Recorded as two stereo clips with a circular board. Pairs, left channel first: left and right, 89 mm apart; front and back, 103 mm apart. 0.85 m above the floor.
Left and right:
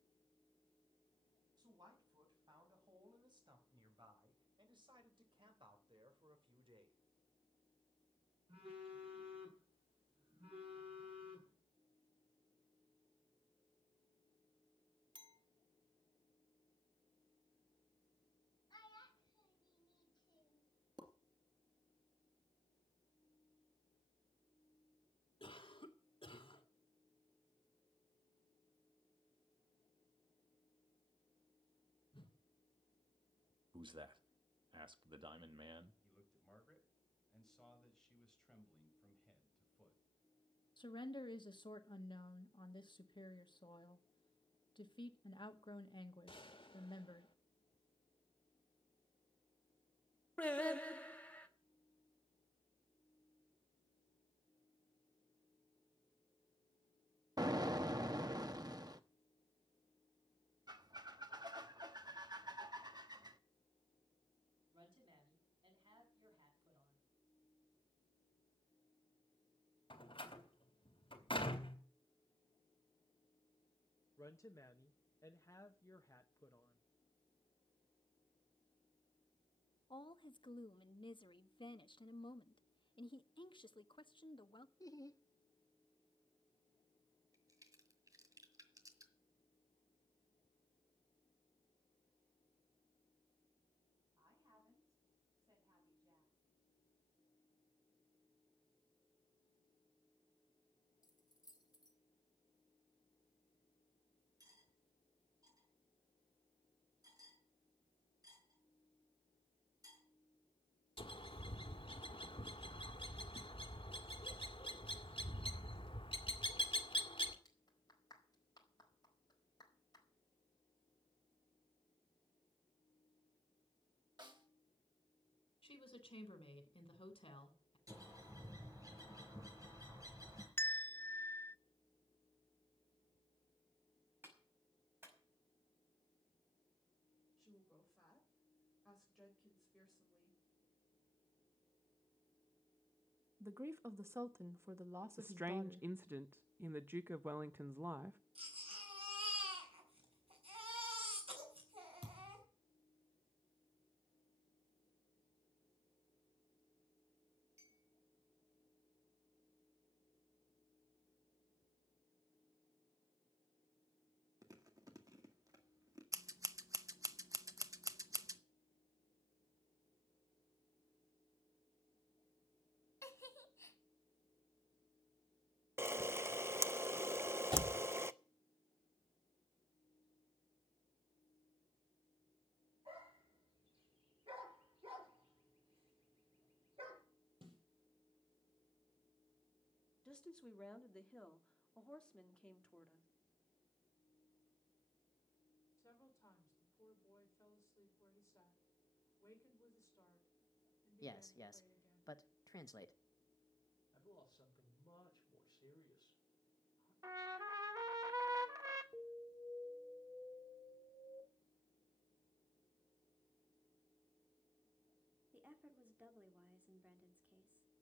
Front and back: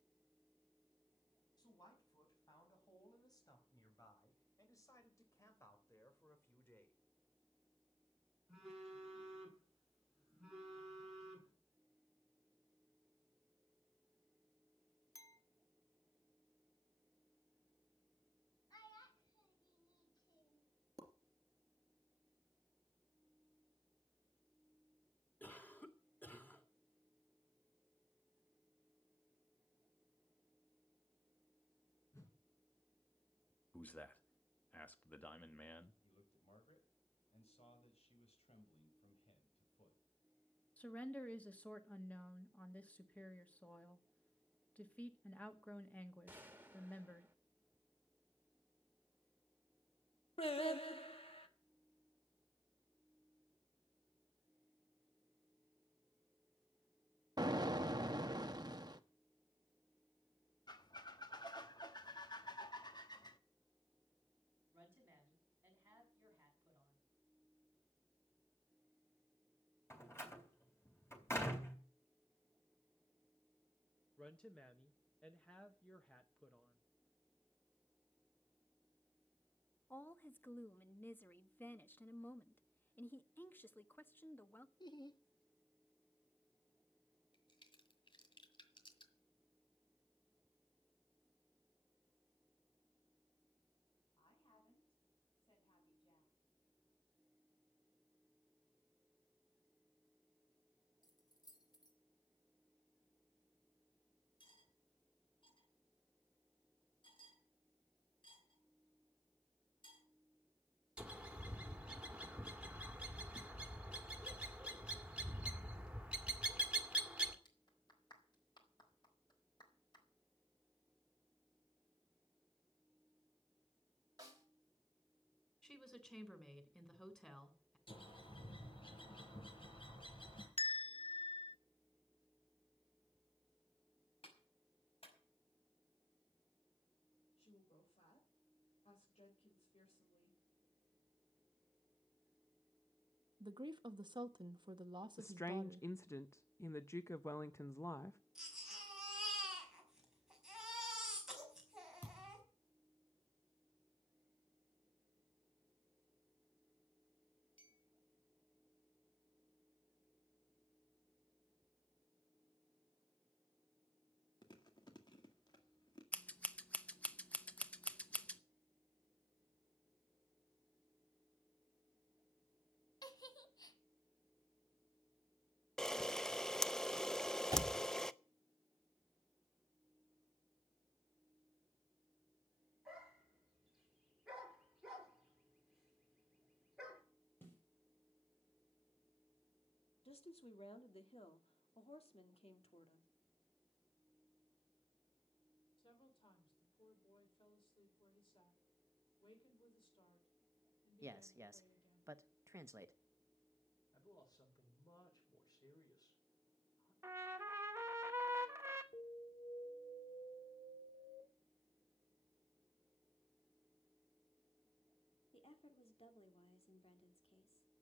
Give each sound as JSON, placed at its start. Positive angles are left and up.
{"t": 1.6, "sound": "a man speaking", "azimuth_deg": -50, "distance_m": 5.5}
{"t": 8.5, "sound": "a phone buzzing", "azimuth_deg": -90, "distance_m": 7.5}
{"t": 15.2, "sound": "a clink", "azimuth_deg": -55, "distance_m": 1.3}
{"t": 18.7, "sound": "a child speaking", "azimuth_deg": 50, "distance_m": 4.0}
{"t": 21.0, "sound": "a pop", "azimuth_deg": -125, "distance_m": 2.5}
{"t": 25.4, "sound": "a cough", "azimuth_deg": 70, "distance_m": 3.0}
{"t": 32.1, "sound": "a whoosh", "azimuth_deg": 60, "distance_m": 2.5}
{"t": 33.7, "sound": "a man speaking", "azimuth_deg": -75, "distance_m": 1.2}
{"t": 36.0, "sound": "a man speaking", "azimuth_deg": 5, "distance_m": 4.0}
{"t": 40.8, "sound": "a woman speaking", "azimuth_deg": 75, "distance_m": 1.7}
{"t": 46.3, "sound": "a gunshot", "azimuth_deg": 110, "distance_m": 1.3}
{"t": 50.4, "sound": "singing", "azimuth_deg": 15, "distance_m": 1.5}
{"t": 57.4, "sound": "an explosion", "azimuth_deg": -130, "distance_m": 0.9}
{"t": 60.7, "sound": "a squeak", "azimuth_deg": -45, "distance_m": 1.0}
{"t": 64.7, "sound": "a woman speaking", "azimuth_deg": -110, "distance_m": 6.5}
{"t": 69.9, "sound": "a door slam", "azimuth_deg": 65, "distance_m": 3.5}
{"t": 74.2, "sound": "a woman speaking", "azimuth_deg": 75, "distance_m": 1.0}
{"t": 79.9, "sound": "a woman speaking", "azimuth_deg": 70, "distance_m": 0.9}
{"t": 84.8, "sound": "laughter", "azimuth_deg": 40, "distance_m": 1.2}
{"t": 87.3, "sound": "a crack", "azimuth_deg": -40, "distance_m": 1.8}
{"t": 94.2, "sound": "a woman speaking", "azimuth_deg": -45, "distance_m": 5.5}
{"t": 101.0, "sound": "keys jangling", "azimuth_deg": 45, "distance_m": 1.8}
{"t": 104.4, "sound": "cutlery clinking", "azimuth_deg": -40, "distance_m": 6.0}
{"t": 111.0, "sound": "a bird", "azimuth_deg": 100, "distance_m": 1.8}
{"t": 117.5, "sound": "a clap", "azimuth_deg": 45, "distance_m": 4.5}
{"t": 124.2, "sound": "a snare drum", "azimuth_deg": -125, "distance_m": 3.0}
{"t": 125.6, "sound": "a woman speaking", "azimuth_deg": 85, "distance_m": 3.5}
{"t": 127.9, "sound": "a bird", "azimuth_deg": -40, "distance_m": 6.0}
{"t": 130.6, "sound": "a bell", "azimuth_deg": 25, "distance_m": 0.6}
{"t": 134.2, "sound": "a clap", "azimuth_deg": -25, "distance_m": 5.5}
{"t": 137.4, "sound": "a woman speaking", "azimuth_deg": 0, "distance_m": 4.0}
{"t": 143.4, "sound": "a woman speaking", "azimuth_deg": -145, "distance_m": 0.9}
{"t": 145.2, "sound": "a woman speaking", "azimuth_deg": -40, "distance_m": 0.6}
{"t": 148.3, "sound": "a baby crying", "azimuth_deg": -95, "distance_m": 5.0}
{"t": 152.0, "sound": "a thud", "azimuth_deg": -70, "distance_m": 4.5}
{"t": 157.6, "sound": "a clink", "azimuth_deg": -30, "distance_m": 3.0}
{"t": 164.4, "sound": "chewing", "azimuth_deg": -40, "distance_m": 1.9}
{"t": 166.1, "sound": "scissors", "azimuth_deg": -70, "distance_m": 0.8}
{"t": 173.0, "sound": "a giggle", "azimuth_deg": 40, "distance_m": 1.0}
{"t": 175.8, "sound": "a camera shutter", "azimuth_deg": -80, "distance_m": 0.5}
{"t": 177.5, "sound": "a door slam", "azimuth_deg": -125, "distance_m": 1.5}
{"t": 182.8, "sound": "a dog barking", "azimuth_deg": -95, "distance_m": 7.5}
{"t": 187.4, "sound": "a snare drum", "azimuth_deg": -70, "distance_m": 5.0}
{"t": 190.1, "sound": "a woman speaking", "azimuth_deg": 10, "distance_m": 2.0}
{"t": 195.8, "sound": "a woman speaking", "azimuth_deg": 35, "distance_m": 3.0}
{"t": 201.0, "sound": "a man speaking", "azimuth_deg": 125, "distance_m": 0.9}
{"t": 203.9, "sound": "a man speaking", "azimuth_deg": 50, "distance_m": 4.0}
{"t": 207.0, "sound": "a trumpet", "azimuth_deg": -125, "distance_m": 1.3}
{"t": 208.9, "sound": "an alarm", "azimuth_deg": -5, "distance_m": 2.5}
{"t": 215.3, "sound": "a woman speaking", "azimuth_deg": -15, "distance_m": 2.0}